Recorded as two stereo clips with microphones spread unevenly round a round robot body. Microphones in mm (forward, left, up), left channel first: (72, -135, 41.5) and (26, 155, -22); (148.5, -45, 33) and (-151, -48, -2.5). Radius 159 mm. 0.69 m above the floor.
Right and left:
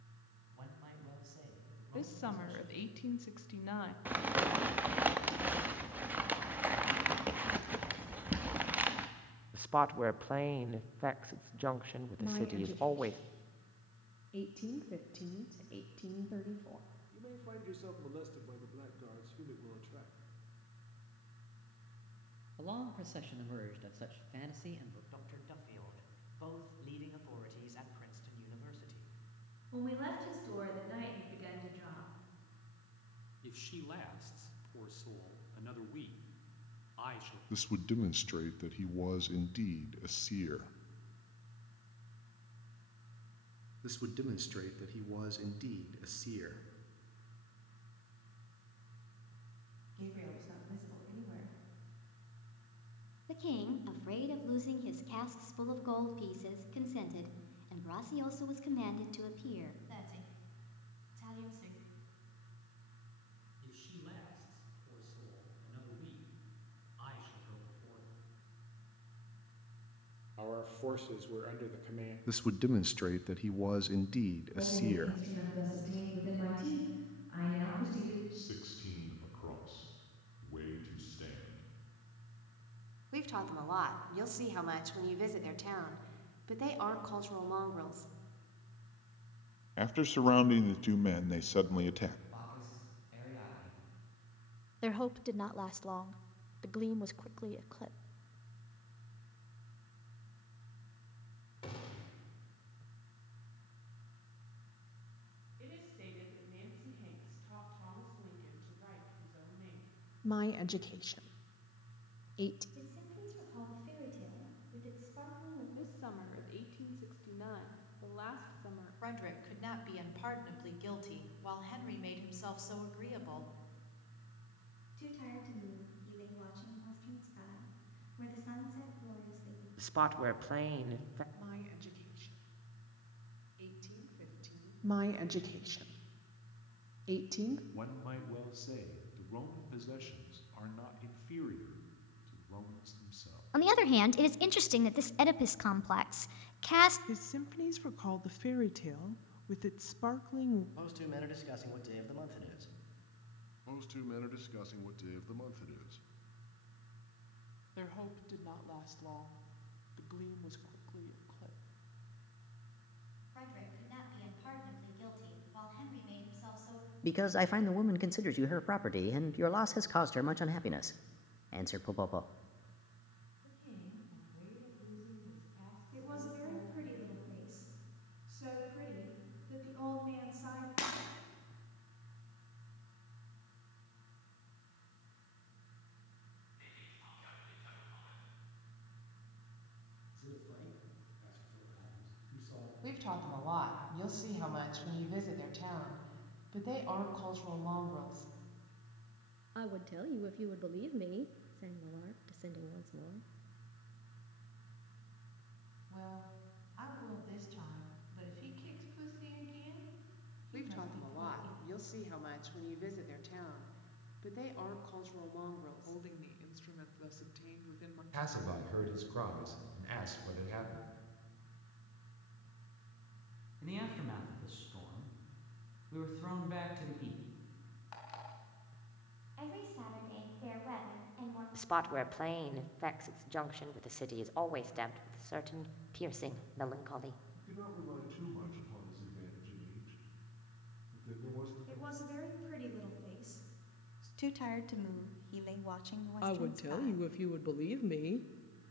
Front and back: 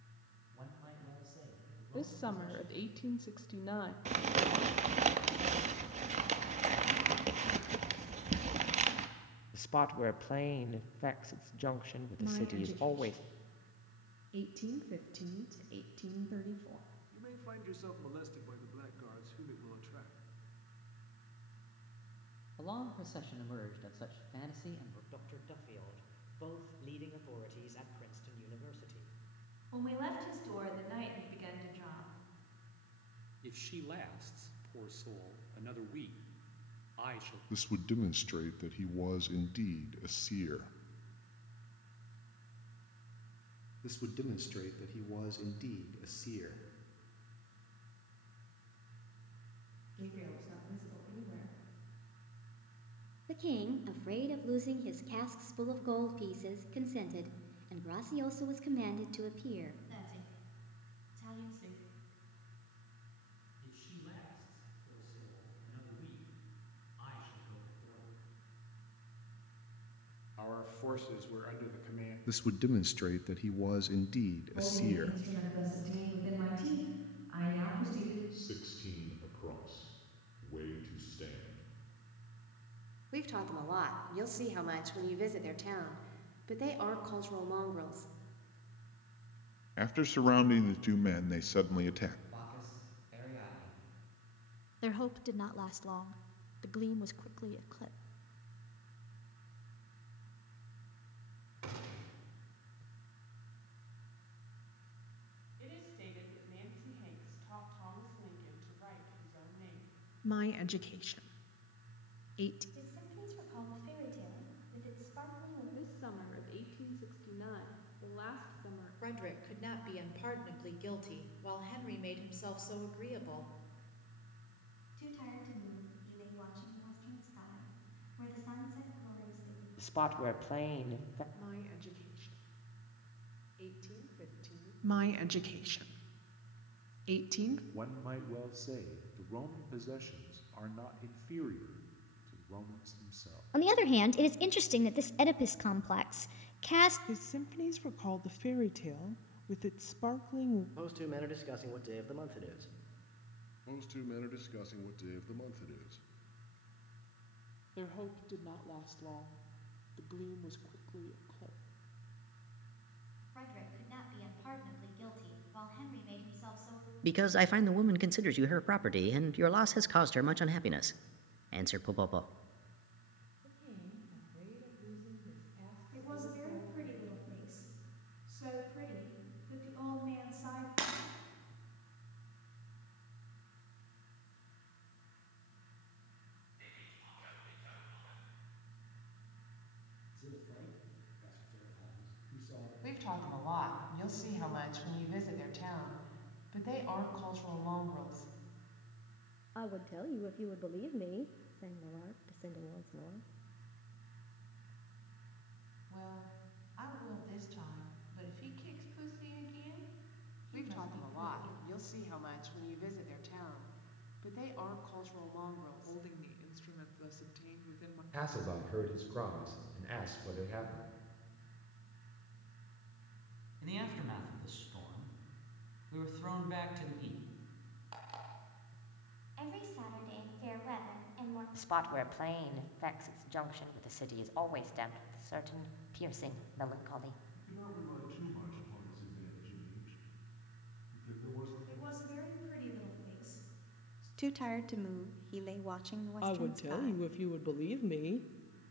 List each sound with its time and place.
0.5 s a man speaking: 100° left, 5 m; by 2.9 s 115° left, 5 m
1.9 s a woman speaking: 80° right, 1.5 m
4.0 s crumpling: 155° left, 0.9 m
9.5 s a woman speaking: 50° left, 0.6 m
12.2 s a woman speaking: straight behind, 1.4 m
17.1 s a man speaking: 160° left, 2 m
22.6 s a man speaking: 80° left, 1.4 m
25.1 s a man speaking: 70° right, 2.5 m
29.7 s a woman speaking: 155° left, 6.5 m
33.4 s a man speaking: 130° right, 1.9 m
37.5 s a man speaking: 25° right, 0.7 m
43.8 s a man speaking: 70° left, 1.6 m
50.0 s a woman speaking: 115° left, 5 m
53.3 s a woman speaking: 125° right, 1.7 m
59.9 s a woman speaking: 125° left, 5.5 m
63.6 s a man speaking: 55° left, 7.5 m
70.4 s a man speaking: 35° left, 2 m
72.3 s a man speaking: 25° left, 0.5 m
74.5 s a woman speaking: 145° right, 8 m
78.3 s a man speaking: 65° right, 2.5 m
83.1 s a woman speaking: 125° left, 1.8 m
89.8 s a man speaking: 15° right, 0.7 m
92.3 s a man speaking: 125° right, 4 m
94.8 s a woman speaking: 20° left, 0.6 m
101.6 s a gunshot: 160° right, 3 m
105.6 s a woman speaking: 160° left, 4 m
110.2 s a woman speaking: 5° left, 0.7 m
112.8 s a woman speaking: 165° left, 4.5 m
115.8 s a woman speaking: 45° right, 1.6 m
119.0 s a woman speaking: 65° right, 3 m
125.0 s a woman speaking: 25° right, 8.5 m
129.8 s a woman speaking: 75° left, 1.2 m
131.3 s a woman speaking: 95° left, 3 m
134.8 s a woman speaking: 165° left, 1.1 m
137.7 s a man speaking: 105° right, 1.9 m
143.5 s a woman speaking: 65° right, 0.6 m
147.1 s a woman speaking: 55° right, 0.6 m
150.8 s a man speaking: 95° right, 2.5 m
153.7 s a man speaking: 55° right, 1.3 m
157.8 s a woman speaking: 75° right, 1.3 m
163.3 s a woman speaking: 85° right, 7 m
167.0 s a man speaking: 170° right, 0.5 m
173.4 s a woman speaking: 125° right, 3 m
175.9 s a woman speaking: 140° left, 6 m
180.8 s breaking glass: 130° right, 4 m
186.6 s whispering: 120° right, 4.5 m
190.2 s a man speaking: 60° right, 9 m
192.8 s a woman speaking: 25° left, 4 m
199.6 s a woman speaking: 90° left, 0.7 m
205.9 s a woman speaking: 140° left, 4.5 m
210.5 s a woman speaking: 25° right, 2 m
215.8 s a woman speaking: 40° right, 2 m
218.1 s a man speaking: 95° left, 3 m
223.6 s a man speaking: 175° right, 4.5 m
227.9 s an alarm clock: 105° right, 4.5 m
229.4 s a woman speaking: straight behind, 5.5 m
231.5 s a woman speaking: 10° left, 1.5 m
237.3 s a man speaking: 25° left, 6 m
241.7 s a woman speaking: 10° left, 7.5 m
244.2 s a woman speaking: 95° right, 1.4 m
246.2 s a woman speaking: 40° right, 0.9 m